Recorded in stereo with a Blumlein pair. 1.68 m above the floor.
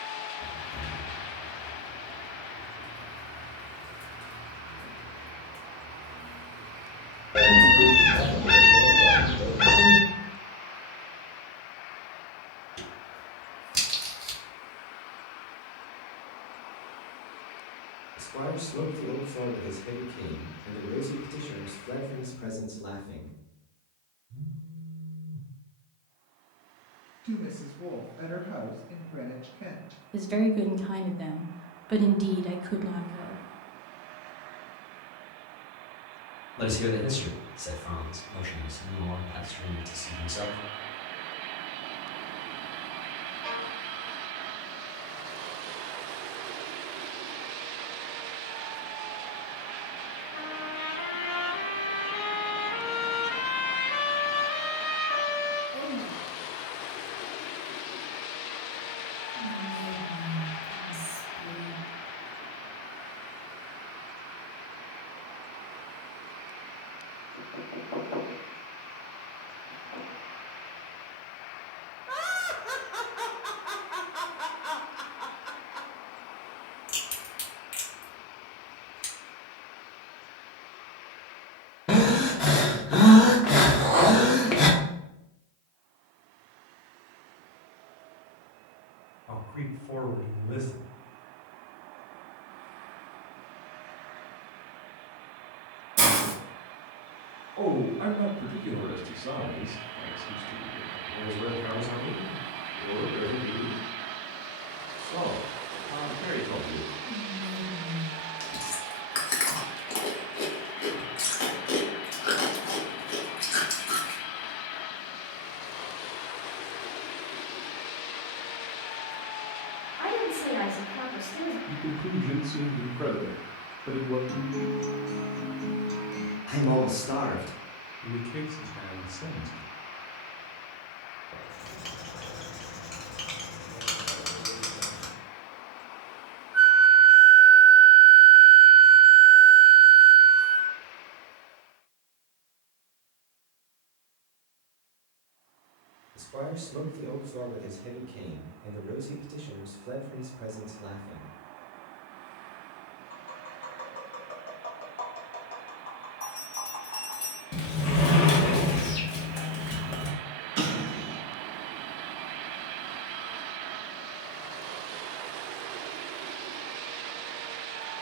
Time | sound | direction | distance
0.4 | a cupboard door | 45° left | 0.7 m
7.3 | a scream | 25° left | 0.8 m
12.8 | a crack | 25° right | 0.8 m
18.2 | a man speaking | 55° left | 1.1 m
24.3 | a phone buzzing | 50° right | 1.0 m
27.2 | a woman speaking | 65° right | 0.8 m
30.1 | a woman speaking | 20° right | 0.6 m
36.6 | a man speaking | 30° left | 1.0 m
43.4 | a violin | 25° right | 0.6 m
50.3 | a trumpet | 50° left | 1.0 m
55.7 | a woman speaking | 65° right | 0.8 m
59.4 | whispering | 50° right | 1.1 m
67.3 | knocking | 45° left | 1.2 m
72.1 | laughter | straight ahead | 0.8 m
76.9 | a crack | 55° left | 1.0 m
81.9 | breathing | 25° left | 0.7 m
83.7 | a whoosh | 65° right | 0.8 m
89.3 | a man speaking | 45° left | 1.2 m
96.0 | a hiss | 40° right | 0.6 m
97.6 | a man speaking | 60° right | 0.8 m
101.1 | a man speaking | 35° left | 1.2 m
105.0 | a man speaking | 65° right | 0.6 m
107.0 | whispering | 20° left | 1.0 m
108.4 | chewing | 55° left | 0.7 m
120.0 | a woman speaking | 50° left | 1.1 m
121.7 | a man speaking | 5° right | 0.6 m
124.3 | a guitar | 25° right | 0.8 m
126.5 | a man speaking | 45° left | 1.0 m
128.0 | a man speaking | 30° left | 0.8 m
131.3 | writing | 15° left | 0.9 m
136.5 | a flute | straight ahead | 0.6 m
146.2 | a man speaking | 40° right | 0.9 m
153.1 | tapping | 65° left | 0.6 m
156.2 | a bell | 60° left | 1.1 m
157.5 | a sliding door | 40° left | 0.6 m
160.6 | an explosion | 50° right | 0.5 m